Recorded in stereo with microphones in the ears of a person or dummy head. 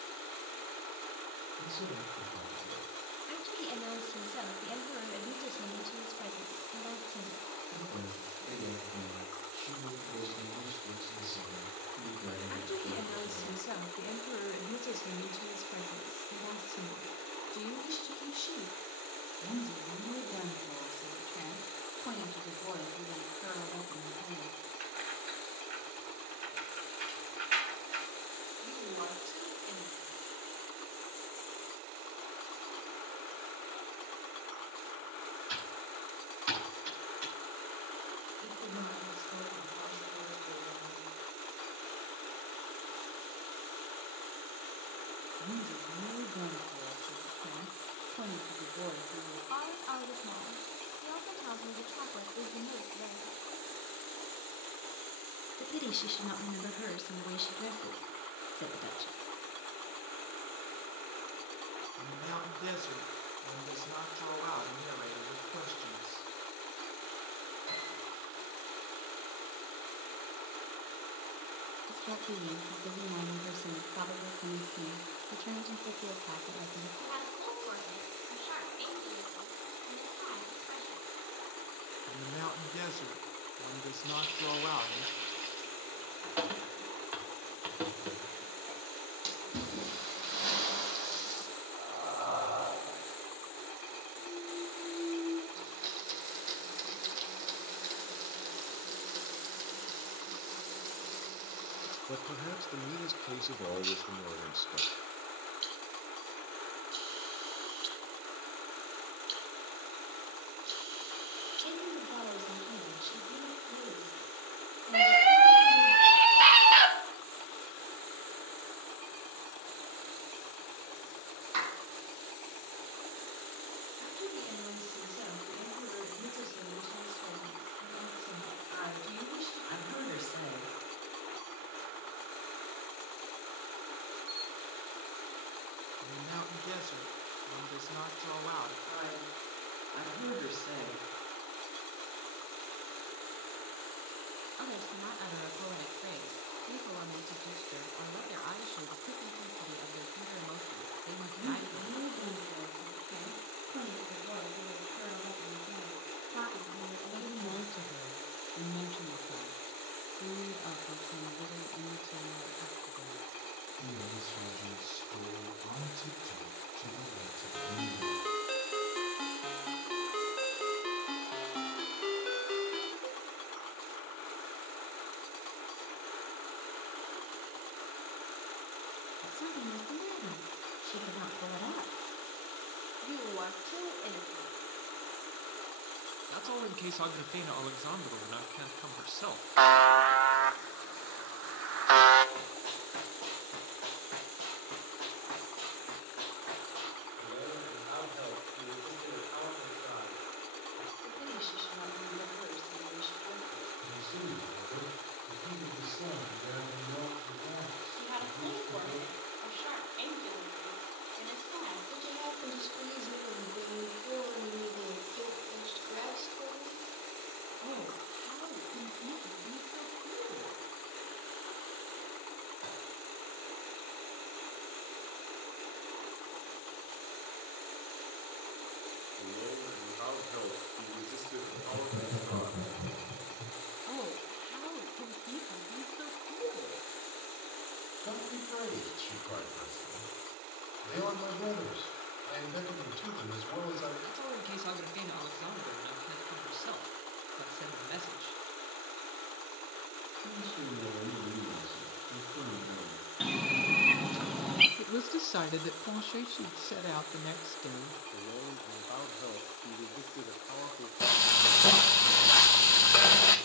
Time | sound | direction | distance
1.6 | a man speaking | 75° right (ahead or behind) | 7.5 m
3.3 | a woman speaking | 5° right (ahead or behind) | 2 m
7.7 | a man speaking | 55° right (ahead or behind) | 4 m
12.5 | a woman speaking | 65° left (ahead or behind) | 1.8 m
19.4 | a woman speaking | 15° left (ahead or behind) | 3 m
24.8 | keys jangling | 40° right (ahead or behind) | 2 m
28.6 | a woman speaking | 65° right (ahead or behind) | 6 m
35.5 | typing on a keyboard | 75° right (ahead or behind) | 8.5 m
38.4 | a woman speaking | 75° right (ahead or behind) | 5 m
45.4 | a woman speaking | 40° right (ahead or behind) | 0.8 m
49.5 | a woman speaking | 70° left (ahead or behind) | 1.2 m
55.6 | a woman speaking | 55° left (ahead or behind) | 1.1 m
62.0 | a man speaking | 80° right | 1.9 m
67.7 | a piano | 85° right | 6 m
71.9 | a woman speaking | 40° right (ahead or behind) | 1.4 m
77.0 | a woman speaking | 80° right | 6 m
82.1 | a man speaking | 60° left (ahead or behind) | 0.9 m
84.0 | a running tap | 15° right (ahead or behind) | 1.5 m
89.2 | a splash | 70° right (ahead or behind) | 3.5 m
91.8 | breathing | 85° right | 4 m
94.2 | a clunk | 65° right (ahead or behind) | 7 m
95.5 | a blender | 50° right (ahead or behind) | 1.5 m
102.1 | a man speaking | 15° left (ahead or behind) | 0.6 m
103.8 | ticking | 75° right (ahead or behind) | 5 m
105.6 | a camera shutter | 65° right (ahead or behind) | 8 m
111.6 | a woman speaking | 65° right (ahead or behind) | 5 m
114.9 | a scream | 50° right (ahead or behind) | 1.4 m
121.5 | a clap | 85° right | 5.5 m
124.0 | a woman speaking | 70° right (ahead or behind) | 3.5 m
128.7 | a woman speaking | 85° right | 4.5 m
134.3 | a camera shutter | 45° right (ahead or behind) | 3.5 m
136.0 | a man speaking | 65° right (ahead or behind) | 1.0 m
138.9 | a woman speaking | 50° right (ahead or behind) | 3.5 m
144.6 | a woman speaking | 60° right (ahead or behind) | 0.8 m
151.4 | a woman speaking | 65° right (ahead or behind) | 2.5 m
157.1 | a woman speaking | 30° left (ahead or behind) | 1.5 m
163.8 | a man speaking | 90° right | 8.5 m
167.5 | a ringtone | centre (ahead or behind) | 1.1 m
173.0 | a cowbell | 70° right (ahead or behind) | 0.6 m
179.2 | a woman speaking | 75° left (ahead or behind) | 1.1 m
183.0 | a woman speaking | 15° right (ahead or behind) | 3 m
186.3 | a man speaking | 85° right | 0.7 m
189.6 | a buzzer | 75° right (ahead or behind) | 0.6 m
192.3 | running footsteps | 60° right (ahead or behind) | 5.5 m
197.2 | a man speaking | 65° right (ahead or behind) | 6 m
201.0 | a woman speaking | 30° left (ahead or behind) | 3 m
203.8 | a man speaking | 85° right | 5 m
208.0 | a woman speaking | 45° right (ahead or behind) | 3.5 m
211.9 | a woman speaking | 35° right (ahead or behind) | 3.5 m
217.6 | a woman speaking | 65° right (ahead or behind) | 2.5 m
222.6 | a clink | 80° right | 7.5 m
229.2 | a man speaking | 65° right (ahead or behind) | 2.5 m
231.5 | laughter | 80° right | 8.5 m
233.9 | a woman speaking | 15° right (ahead or behind) | 2.5 m
238.0 | a man speaking | 30° left (ahead or behind) | 3 m
244.0 | a man speaking | 55° right (ahead or behind) | 1.7 m
250.2 | a man speaking | 65° right (ahead or behind) | 3 m
253.2 | a bird | centre (ahead or behind) | 0.5 m
254.8 | a woman speaking | 60° left (ahead or behind) | 0.8 m
258.1 | a man speaking | 45° left (ahead or behind) | 0.7 m
261.0 | frying | 15° left (ahead or behind) | 1.0 m